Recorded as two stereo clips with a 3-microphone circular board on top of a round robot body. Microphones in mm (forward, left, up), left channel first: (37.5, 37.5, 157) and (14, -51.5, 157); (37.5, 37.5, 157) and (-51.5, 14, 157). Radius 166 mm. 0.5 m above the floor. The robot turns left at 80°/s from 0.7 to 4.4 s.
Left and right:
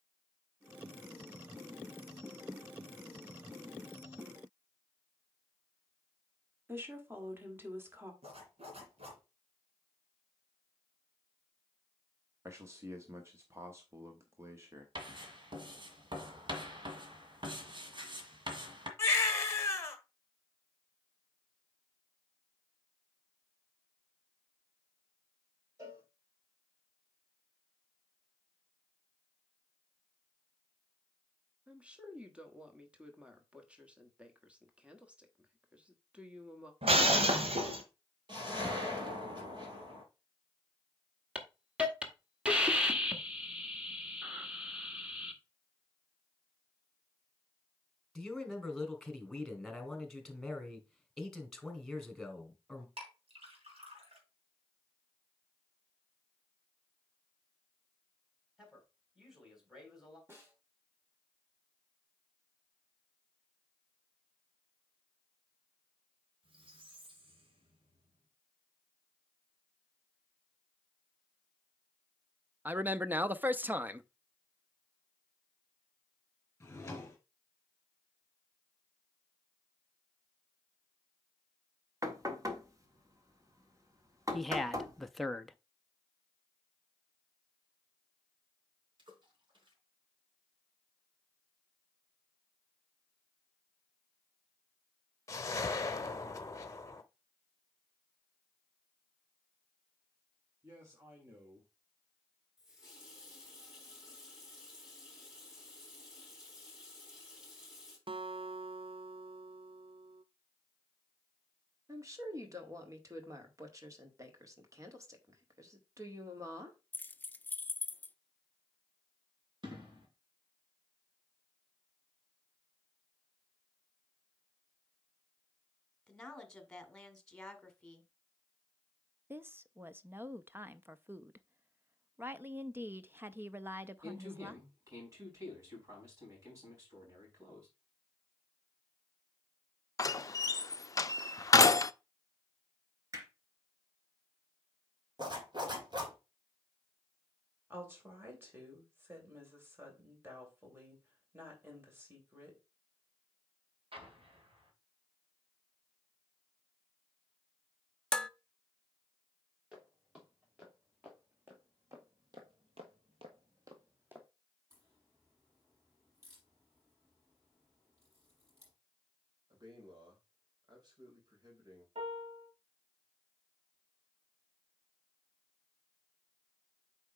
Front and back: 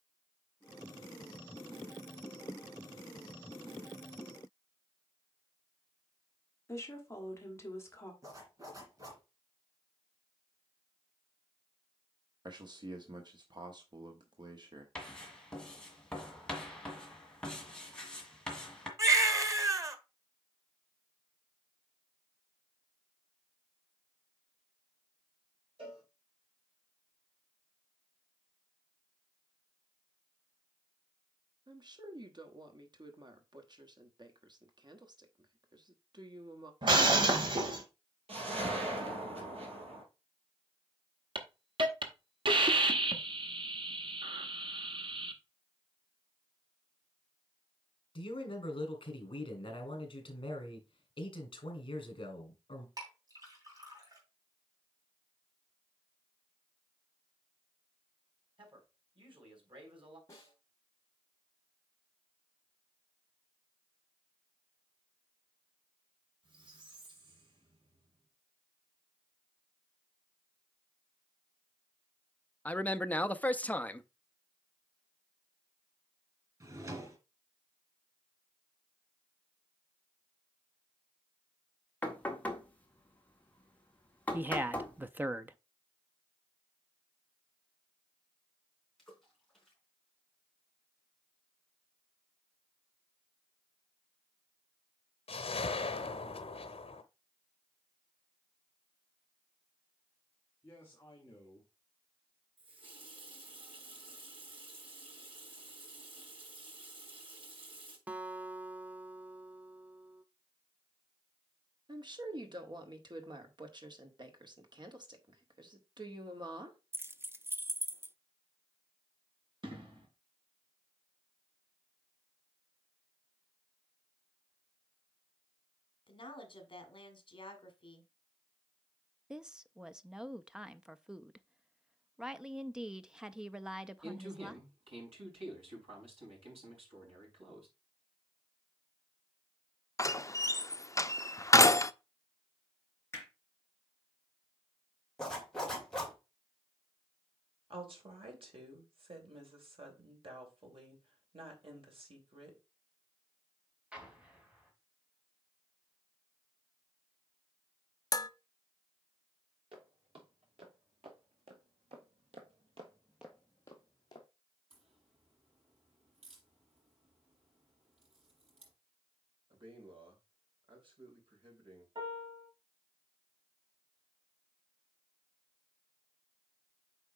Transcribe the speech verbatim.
Fisher followed him to his car. I shall see as much as possible of the glacier. I'm sure you don't want me to admire butchers and bakers and candlestick makers, do you, Mama? Do you remember little Kitty Wheaton that I wanted you to marry eight and twenty years ago? Or... Pepper, usually as brave as a lion. I remember now the first time. He had the third. Yes, I know. I'm sure you don't want me to admire butchers and bakers and candlestick makers, do you, Mama? The knowledge of that land's geography. This was no time for food. Rightly indeed had he relied upon his luck. Into him came two tailors who promised to make him some extraordinary clothes. I'll try to, said Missus Sutton doubtfully, not in the secret. A Bayne law, absolutely prohibiting.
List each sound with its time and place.
6.7 s a woman speaking: 40° right, 2.0 m
8.2 s a zipper: 110° right, 2.5 m
12.4 s a man speaking: 155° right, 1.3 m
14.9 s writing: 65° right, 1.6 m
19.0 s a baby crying: 135° left, 1.2 m
25.8 s a cowbell: 160° right, 5 m
31.7 s a woman speaking: straight behind, 1.5 m
36.8 s breaking glass: 125° right, 1.2 m
38.3 s a whoosh: 145° right, 2.5 m
41.4 s a hiss: 175° left, 1.6 m
48.1 s a man speaking: 15° right, 2.5 m
53.0 s a clink: 115° right, 3 m
58.6 s a man speaking: 170° left, 4 m
60.3 s a snare drum: 40° right, 3 m
66.4 s a squeak: 130° right, 1.9 m
72.7 s a man speaking: 45° right, 0.7 m
76.6 s a drawer: 140° left, 2.5 m
82.0 s knocking: 55° right, 1.6 m
84.3 s a man speaking: 165° left, 0.7 m
89.0 s a splash: 70° right, 3.5 m
95.3 s a whoosh: 15° left, 0.8 m
100.6 s a man speaking: 50° right, 1.9 m
102.6 s a running tap: 170° left, 4 m
108.1 s a guitar: 95° right, 0.7 m
111.9 s a woman speaking: 150° right, 2.0 m
116.9 s keys jangling: 140° left, 0.7 m
119.6 s an explosion: 140° right, 3.5 m
126.1 s a woman speaking: 5° right, 2.0 m
129.3 s a woman speaking: 95° right, 0.7 m
134.0 s a man speaking: 160° right, 5 m
140.0 s a door slam: 50° left, 0.7 m
143.1 s hammering: 50° right, 3.5 m
145.2 s a zipper: 70° right, 2.5 m
147.7 s a woman speaking: 170° right, 3 m
153.9 s an explosion: 85° right, 2.0 m
158.1 s dishes clattering: 5° right, 0.7 m
159.7 s footsteps: 175° left, 4 m; by 164.3 s 35° right, 1.6 m
164.7 s a crack: 170° right, 5 m
169.5 s a man speaking: 145° right, 3.5 m
171.9 s a piano: 125° right, 1.5 m